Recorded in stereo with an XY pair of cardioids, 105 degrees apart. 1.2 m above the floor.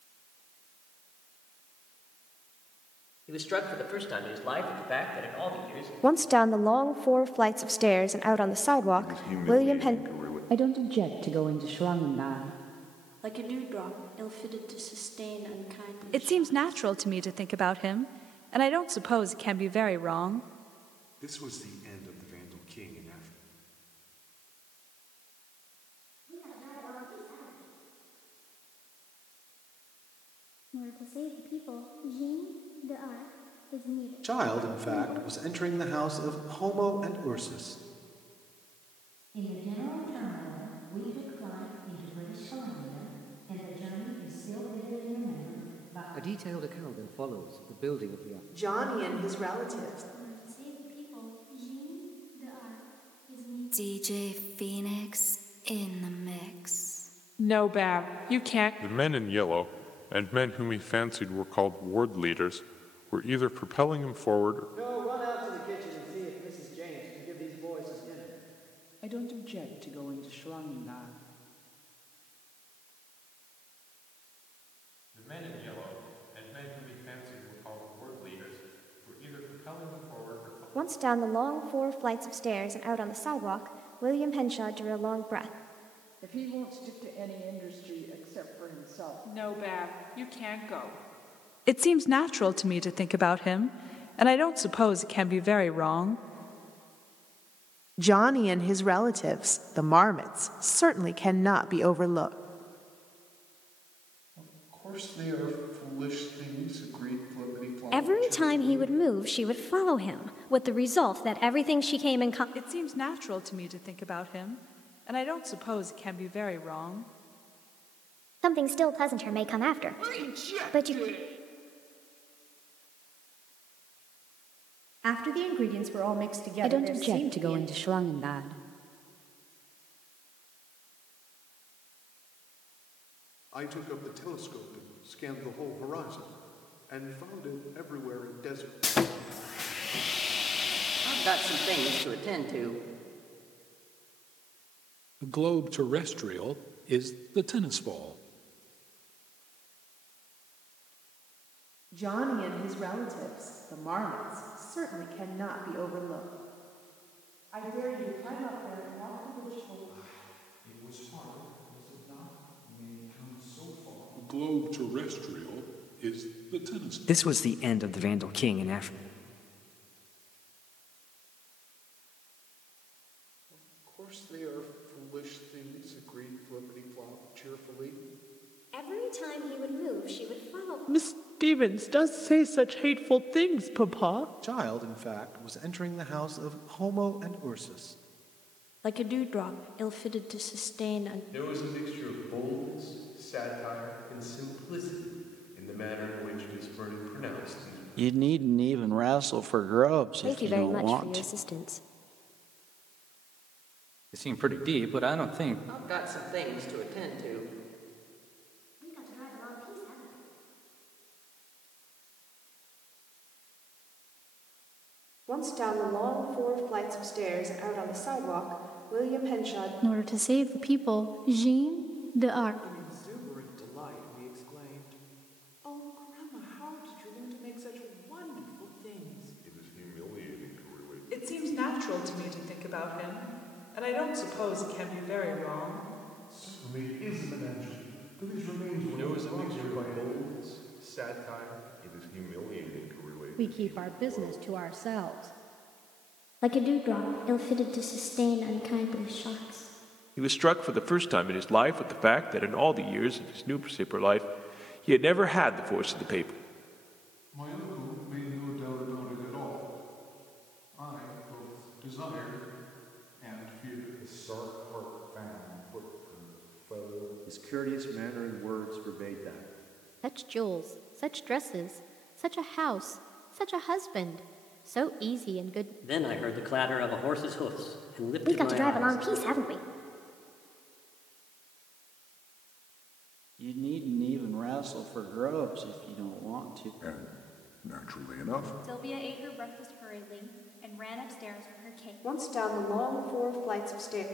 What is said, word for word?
He was struck for the first time in his life at the fact that in all the years... Once down the long four flights of stairs and out on the sidewalk, William Hen... I don't object to going to Shrangendahl. Like a dewdrop, ill-fitted to sustain unkindness. It seems natural to me to think about him, and I don't suppose it can be very wrong. This was the end of the Vandal king in Africa. In order to save the people, Jean d'Arc is needed. Child, in fact, was entering the house of Homo and Ursus. In the general turmoil, we took flight into British Columbia, and the journey is still vividly remembered by... A detailed account then follows of the building of the ark. Johnny and his relatives. To save the people, Jean d'Arc is needed. D J Phoenix in the mix. No, Bab, you can't... The men in yellow, and men whom he fancied were called ward leaders, were either propelling him forward or... No, run out to the kitchen and see if Missus James can give these boys his dinner. I don't object to going to Shrangendahl. The men in yellow, and men whom he fancied were called ward leaders, were either propelling him forward or... Once down the long four flights of stairs and out on the sidewalk, William Henshaw drew a long breath. If he won't stick to any industry except for himself... No, Bab, you can't go. It seems natural to me to think about him, and I don't suppose it can be very wrong. Johnny and his relatives, the Marmots, certainly cannot be overlooked. Of course they are foolish things, agreed Flippity Flop. Every time he would move, she would follow him, with the result that everything she came in... Con- it seems natural to me to think about him, and I don't suppose it can be very wrong. Something still pleasanter may come after. But you... After the ingredients were all mixed together... I don't object to going to Shrangendahl. I took up the telescope and scanned the whole horizon, and found it everywhere in desert. I've got some things to attend to. The globe terrestrial is the tennis ball. Johnny and his relatives, the Marmots, certainly cannot be overlooked. I dare you to climb up there and walk the wishful. It was hard, was it not? When you come so far. The globe terrestrial is the tennis ball. This was the end of the Vandal king in Africa. Of course they are foolish things, agreed Flippity Flop cheerfully. Every time he would move, she would follow. Miss Stevens does say such hateful things, Papa. Child, in fact, was entering the house of Homo and Ursus. Like a dewdrop, ill-fitted to sustain a... There was a mixture of boldness, satire, and simplicity in the manner in which Miss Vernon pronounced it. You needn't even wrestle for grubs Thank if you, you don't want to. Thank you very much for your assistance. It seemed pretty deep, but I don't think... I've got some things to attend to. Once down the long four flights of stairs and out on the sidewalk, William Henshaw... In order to save the people, Jean d'Arc... In exuberant delight, we exclaimed, "Oh, Grandma, how did you learn to make such wonderful things?" It is humiliating to relate. It seems natural to me to think about him, and I don't suppose it can be very wrong. Certainly it is an angel, but his remains... There was a mixture of boldness, satire. It is humiliating to relate. We keep our business to ourselves. Like a dewdrop, ill-fitted to sustain unkindly shocks. He was struck for the first time in his life with the fact that in all the years of his newspaper life, he had never had the voice of the paper. My uncle made no doubt about it at all. I both desired and feared. His stark heart found footprint. His courteous manner and words forbade that. Such jewels, such dresses, such a house, such a husband, so easy and good. Then I heard the clatter of a horse's hoofs and lifted my eyes. We've got to drive a long piece, haven't we? You needn't even wrestle for grubs if you don't want to. And naturally enough. Sylvia ate her breakfast hurriedly and ran upstairs for her cake. Once down the long four flights of stairs.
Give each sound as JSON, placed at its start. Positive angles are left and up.
{"t": 3.3, "sound": "a man speaking", "azimuth_deg": 35, "distance_m": 3.5}
{"t": 6.0, "sound": "a woman speaking", "azimuth_deg": 10, "distance_m": 0.8}
{"t": 9.0, "sound": "a man speaking", "azimuth_deg": 65, "distance_m": 1.4}
{"t": 10.5, "sound": "a woman speaking", "azimuth_deg": -50, "distance_m": 1.2}
{"t": 13.2, "sound": "a woman speaking", "azimuth_deg": -40, "distance_m": 2.5}
{"t": 16.1, "sound": "a woman speaking", "azimuth_deg": -55, "distance_m": 0.5}
{"t": 21.2, "sound": "a man speaking", "azimuth_deg": -5, "distance_m": 3.5}
{"t": 26.3, "sound": "a woman speaking", "azimuth_deg": -25, "distance_m": 9.5}
{"t": 30.7, "sound": "a woman speaking", "azimuth_deg": 70, "distance_m": 2.0}
{"t": 34.2, "sound": "a man speaking", "azimuth_deg": -20, "distance_m": 2.5}
{"t": 39.3, "sound": "a woman speaking", "azimuth_deg": -35, "distance_m": 6.5}
{"t": 46.1, "sound": "a man speaking", "azimuth_deg": -40, "distance_m": 1.4}
{"t": 48.5, "sound": "a woman speaking", "azimuth_deg": -10, "distance_m": 4.5}
{"t": 50.1, "sound": "a woman speaking", "azimuth_deg": 0, "distance_m": 9.0}
{"t": 53.7, "sound": "a woman speaking", "azimuth_deg": 0, "distance_m": 1.4}
{"t": 57.4, "sound": "a woman speaking", "azimuth_deg": 55, "distance_m": 0.9}
{"t": 58.8, "sound": "a man speaking", "azimuth_deg": 40, "distance_m": 0.5}
{"t": 64.8, "sound": "a man speaking", "azimuth_deg": -20, "distance_m": 4.0}
{"t": 69.0, "sound": "a woman speaking", "azimuth_deg": 25, "distance_m": 2.5}
{"t": 75.1, "sound": "a man speaking", "azimuth_deg": 15, "distance_m": 10.0}
{"t": 80.8, "sound": "a woman speaking", "azimuth_deg": -35, "distance_m": 1.4}
{"t": 86.2, "sound": "a woman speaking", "azimuth_deg": -60, "distance_m": 2.0}
{"t": 89.2, "sound": "a woman speaking", "azimuth_deg": 60, "distance_m": 2.5}
{"t": 91.7, "sound": "a woman speaking", "azimuth_deg": 45, "distance_m": 0.5}
{"t": 98.0, "sound": "a woman speaking", "azimuth_deg": 5, "distance_m": 0.5}
{"t": 104.4, "sound": "a man speaking", "azimuth_deg": -45, "distance_m": 5.5}
{"t": 107.9, "sound": "a woman speaking", "azimuth_deg": 25, "distance_m": 0.7}
{"t": 112.5, "sound": "a woman speaking", "azimuth_deg": 35, "distance_m": 1.1}
{"t": 118.4, "sound": "a woman speaking", "azimuth_deg": -60, "distance_m": 0.9}
{"t": 120.0, "sound": "a woman speaking", "azimuth_deg": -65, "distance_m": 1.5}
{"t": 125.0, "sound": "a woman speaking", "azimuth_deg": -60, "distance_m": 1.6}
{"t": 126.6, "sound": "a woman speaking", "azimuth_deg": -55, "distance_m": 0.9}
{"t": 133.5, "sound": "a man speaking", "azimuth_deg": 70, "distance_m": 2.5}
{"t": 138.8, "sound": "sawing", "azimuth_deg": 45, "distance_m": 0.6}
{"t": 141.1, "sound": "a woman speaking", "azimuth_deg": -45, "distance_m": 3.0}
{"t": 145.2, "sound": "a man speaking", "azimuth_deg": -45, "distance_m": 0.7}
{"t": 151.9, "sound": "a woman speaking", "azimuth_deg": -25, "distance_m": 2.5}
{"t": 157.5, "sound": "a woman speaking", "azimuth_deg": -30, "distance_m": 6.5}
{"t": 159.9, "sound": "a man speaking", "azimuth_deg": 50, "distance_m": 8.0}
{"t": 164.2, "sound": "a man speaking", "azimuth_deg": -45, "distance_m": 3.0}
{"t": 167.1, "sound": "a man speaking", "azimuth_deg": 60, "distance_m": 0.8}
{"t": 173.5, "sound": "a man speaking", "azimuth_deg": -45, "distance_m": 4.0}
{"t": 178.7, "sound": "a woman speaking", "azimuth_deg": 45, "distance_m": 3.5}
{"t": 180.9, "sound": "a woman speaking", "azimuth_deg": 5, "distance_m": 0.5}
{"t": 184.4, "sound": "a man speaking", "azimuth_deg": -30, "distance_m": 1.3}
{"t": 188.8, "sound": "a woman speaking", "azimuth_deg": 65, "distance_m": 1.4}
{"t": 191.3, "sound": "a man speaking", "azimuth_deg": 70, "distance_m": 5.5}
{"t": 198.0, "sound": "a man speaking", "azimuth_deg": -65, "distance_m": 0.5}
{"t": 200.2, "sound": "a woman speaking", "azimuth_deg": 55, "distance_m": 0.6}
{"t": 204.1, "sound": "a man speaking", "azimuth_deg": -30, "distance_m": 1.4}
{"t": 205.7, "sound": "a woman speaking", "azimuth_deg": -70, "distance_m": 4.5}
{"t": 208.8, "sound": "a woman speaking", "azimuth_deg": 25, "distance_m": 10.0}
{"t": 215.3, "sound": "a woman speaking", "azimuth_deg": -35, "distance_m": 4.5}
{"t": 219.8, "sound": "a woman speaking", "azimuth_deg": -10, "distance_m": 1.3}
{"t": 222.6, "sound": "a woman speaking", "azimuth_deg": 25, "distance_m": 4.0}
{"t": 229.4, "sound": "a man speaking", "azimuth_deg": 45, "distance_m": 4.5}
{"t": 231.1, "sound": "a woman speaking", "azimuth_deg": 65, "distance_m": 4.5}
{"t": 236.3, "sound": "a man speaking", "azimuth_deg": 10, "distance_m": 5.0}
{"t": 239.0, "sound": "a man speaking", "azimuth_deg": -35, "distance_m": 4.5}
{"t": 241.8, "sound": "a man speaking", "azimuth_deg": -20, "distance_m": 4.0}
{"t": 243.4, "sound": "a woman speaking", "azimuth_deg": -70, "distance_m": 0.9}
{"t": 246.4, "sound": "a woman speaking", "azimuth_deg": 55, "distance_m": 1.9}
{"t": 250.2, "sound": "a man speaking", "azimuth_deg": 0, "distance_m": 0.9}
{"t": 257.3, "sound": "a man speaking", "azimuth_deg": 30, "distance_m": 9.5}
{"t": 264.0, "sound": "a man speaking", "azimuth_deg": -20, "distance_m": 5.5}
{"t": 267.3, "sound": "a man speaking", "azimuth_deg": -60, "distance_m": 1.8}
{"t": 270.0, "sound": "a woman speaking", "azimuth_deg": -35, "distance_m": 0.7}
{"t": 275.8, "sound": "a man speaking", "azimuth_deg": 65, "distance_m": 2.0}
{"t": 278.2, "sound": "a woman speaking", "azimuth_deg": 5, "distance_m": 2.0}
{"t": 283.4, "sound": "a man speaking", "azimuth_deg": -55, "distance_m": 1.6}
{"t": 286.8, "sound": "a man speaking", "azimuth_deg": 55, "distance_m": 2.5}
{"t": 288.6, "sound": "a woman speaking", "azimuth_deg": 40, "distance_m": 3.5}
{"t": 292.0, "sound": "a woman speaking", "azimuth_deg": 50, "distance_m": 4.0}